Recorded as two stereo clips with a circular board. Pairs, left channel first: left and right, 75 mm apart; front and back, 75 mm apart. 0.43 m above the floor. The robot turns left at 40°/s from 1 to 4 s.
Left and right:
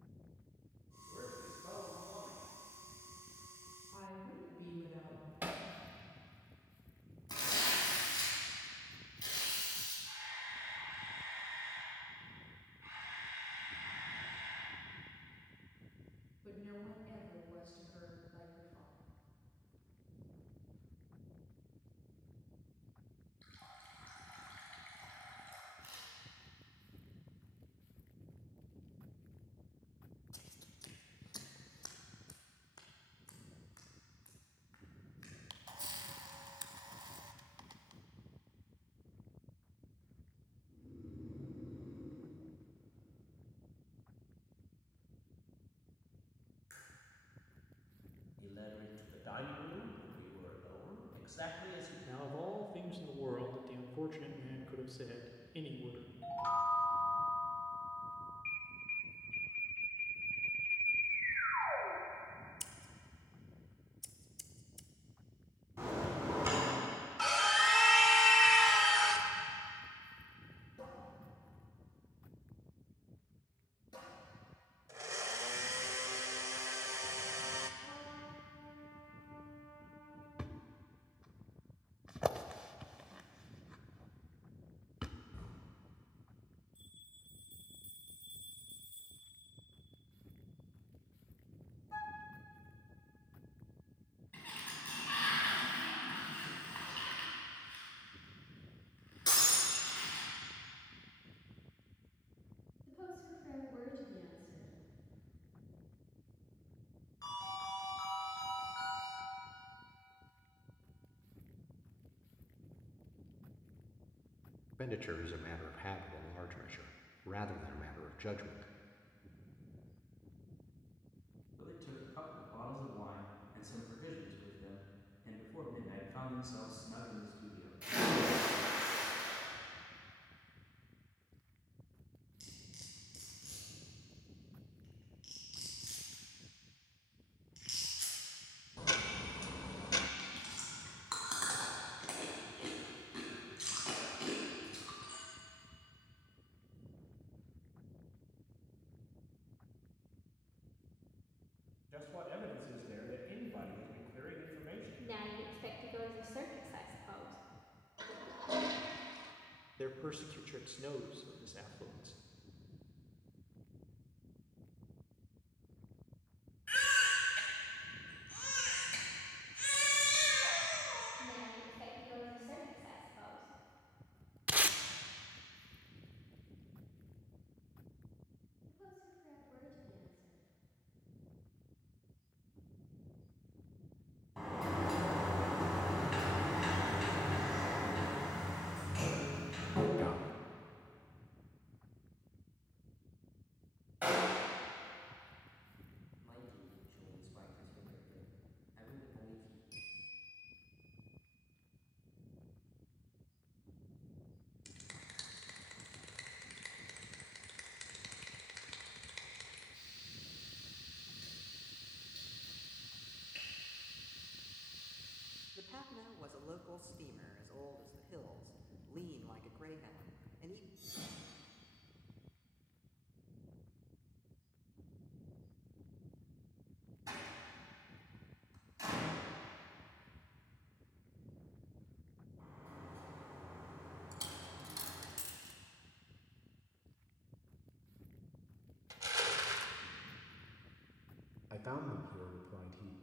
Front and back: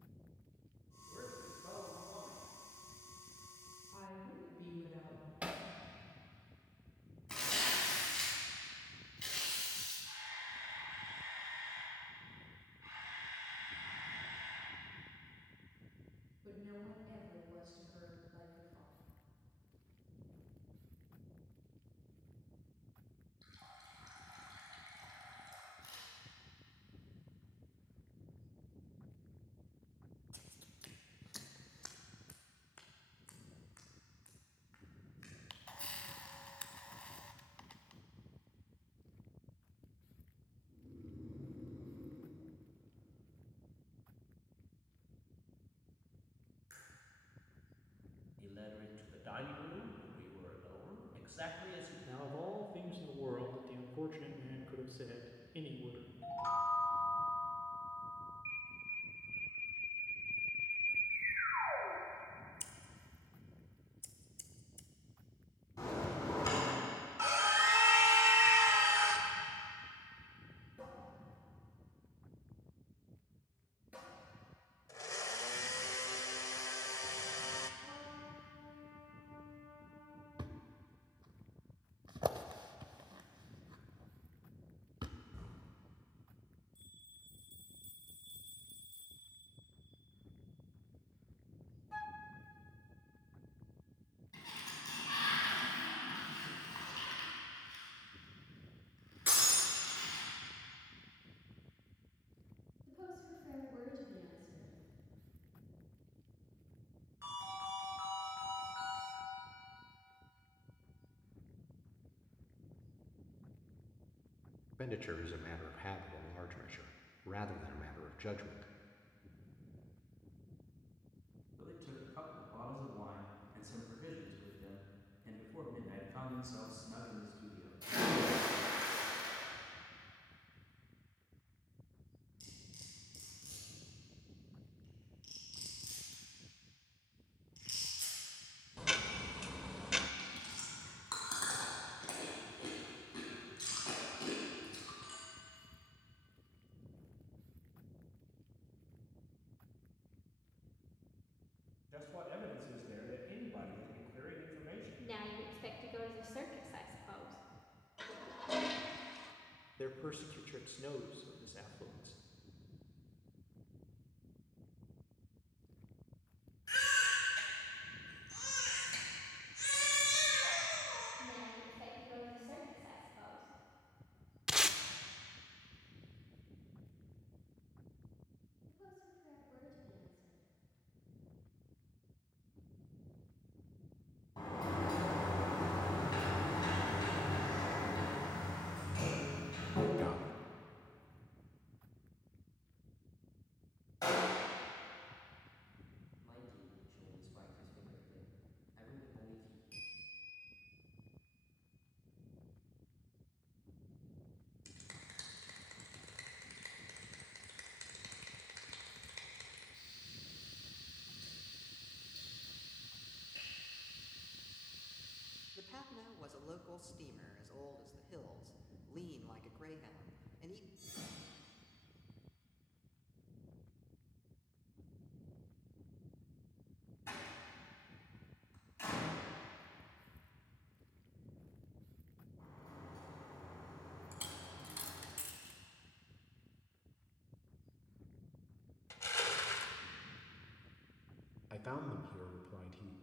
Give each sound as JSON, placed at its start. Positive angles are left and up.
{"t": 1.1, "sound": "a man speaking", "azimuth_deg": -100, "distance_m": 5.0}
{"t": 3.9, "sound": "a woman speaking", "azimuth_deg": 45, "distance_m": 4.0}
{"t": 5.4, "sound": "hammering", "azimuth_deg": -125, "distance_m": 0.9}
{"t": 7.3, "sound": "tearing paper", "azimuth_deg": 80, "distance_m": 3.0}
{"t": 10.1, "sound": "a camera shutter", "azimuth_deg": -140, "distance_m": 3.0}
{"t": 16.4, "sound": "a woman speaking", "azimuth_deg": 160, "distance_m": 4.5}
{"t": 23.4, "sound": "a running tap", "azimuth_deg": 160, "distance_m": 2.5}
{"t": 25.8, "sound": "a camera shutter", "azimuth_deg": -30, "distance_m": 4.5}
{"t": 30.3, "sound": "footsteps", "azimuth_deg": 130, "distance_m": 0.8}
{"t": 35.5, "sound": "a camera shutter", "azimuth_deg": -75, "distance_m": 0.6}
{"t": 40.7, "sound": "snoring", "azimuth_deg": 170, "distance_m": 5.0}
{"t": 46.7, "sound": "a crack", "azimuth_deg": 145, "distance_m": 5.0}
{"t": 48.4, "sound": "a man speaking", "azimuth_deg": 120, "distance_m": 2.0}
{"t": 52.0, "sound": "a man speaking", "azimuth_deg": 180, "distance_m": 1.3}
{"t": 56.2, "sound": "a chime", "azimuth_deg": 40, "distance_m": 0.5}
{"t": 58.5, "sound": "an alarm", "azimuth_deg": 180, "distance_m": 2.0}
{"t": 62.6, "sound": "scissors", "azimuth_deg": 5, "distance_m": 0.5}
{"t": 65.8, "sound": "a bell", "azimuth_deg": -35, "distance_m": 4.0}
{"t": 67.2, "sound": "a scream", "azimuth_deg": 175, "distance_m": 1.0}
{"t": 70.8, "sound": "a cupboard door", "azimuth_deg": 110, "distance_m": 4.0}
{"t": 74.9, "sound": "a blender", "azimuth_deg": -40, "distance_m": 0.5}
{"t": 77.8, "sound": "a trumpet", "azimuth_deg": 140, "distance_m": 3.0}
{"t": 80.4, "sound": "a thud", "azimuth_deg": -170, "distance_m": 0.5}
{"t": 85.3, "sound": "writing", "azimuth_deg": 150, "distance_m": 2.5}
{"t": 86.8, "sound": "a bell", "azimuth_deg": -160, "distance_m": 4.0}
{"t": 91.9, "sound": "a flute", "azimuth_deg": 90, "distance_m": 0.8}
{"t": 94.3, "sound": "a sliding door", "azimuth_deg": 25, "distance_m": 2.5}
{"t": 99.3, "sound": "breaking glass", "azimuth_deg": 115, "distance_m": 3.0}
{"t": 102.9, "sound": "a woman speaking", "azimuth_deg": 155, "distance_m": 3.5}
{"t": 107.2, "sound": "a ringtone", "azimuth_deg": 125, "distance_m": 3.5}
{"t": 114.8, "sound": "a man speaking", "azimuth_deg": 45, "distance_m": 0.8}
{"t": 121.6, "sound": "a man speaking", "azimuth_deg": 130, "distance_m": 3.0}
{"t": 127.8, "sound": "a splash", "azimuth_deg": -165, "distance_m": 4.0}
{"t": 132.4, "sound": "cutlery clinking", "azimuth_deg": -10, "distance_m": 3.5}
{"t": 138.8, "sound": "ticking", "azimuth_deg": 95, "distance_m": 0.7}
{"t": 140.2, "sound": "chewing", "azimuth_deg": -10, "distance_m": 3.0}
{"t": 145.0, "sound": "a clink", "azimuth_deg": 95, "distance_m": 3.5}
{"t": 151.9, "sound": "a man speaking", "azimuth_deg": -145, "distance_m": 2.5}
{"t": 155.0, "sound": "a woman speaking", "azimuth_deg": -75, "distance_m": 1.1}
{"t": 158.0, "sound": "a toilet flushing", "azimuth_deg": -90, "distance_m": 0.7}
{"t": 159.8, "sound": "a man speaking", "azimuth_deg": -35, "distance_m": 1.0}
{"t": 166.7, "sound": "a baby crying", "azimuth_deg": 25, "distance_m": 2.0}
{"t": 171.2, "sound": "a woman speaking", "azimuth_deg": 165, "distance_m": 2.5}
{"t": 174.5, "sound": "tape being pulled", "azimuth_deg": -110, "distance_m": 0.5}
{"t": 178.7, "sound": "a woman speaking", "azimuth_deg": 20, "distance_m": 4.5}
{"t": 184.4, "sound": "a sliding door", "azimuth_deg": -5, "distance_m": 2.0}
{"t": 190.0, "sound": "a man speaking", "azimuth_deg": 65, "distance_m": 0.9}
{"t": 194.0, "sound": "a gunshot", "azimuth_deg": -25, "distance_m": 2.5}
{"t": 196.2, "sound": "a man speaking", "azimuth_deg": 35, "distance_m": 3.0}
{"t": 199.7, "sound": "a clink", "azimuth_deg": 70, "distance_m": 3.0}
{"t": 204.7, "sound": "a finger snap", "azimuth_deg": 180, "distance_m": 1.6}
{"t": 209.7, "sound": "frying", "azimuth_deg": -170, "distance_m": 5.5}
{"t": 215.6, "sound": "a man speaking", "azimuth_deg": -85, "distance_m": 0.8}
{"t": 220.8, "sound": "a thud", "azimuth_deg": 50, "distance_m": 3.5}
{"t": 227.1, "sound": "a door slam", "azimuth_deg": -50, "distance_m": 2.5}
{"t": 232.4, "sound": "a sliding door", "azimuth_deg": -30, "distance_m": 2.0}
{"t": 234.1, "sound": "a dropped coin", "azimuth_deg": -120, "distance_m": 1.1}
{"t": 238.9, "sound": "crushing", "azimuth_deg": -50, "distance_m": 0.7}
{"t": 241.5, "sound": "a man speaking", "azimuth_deg": -95, "distance_m": 1.1}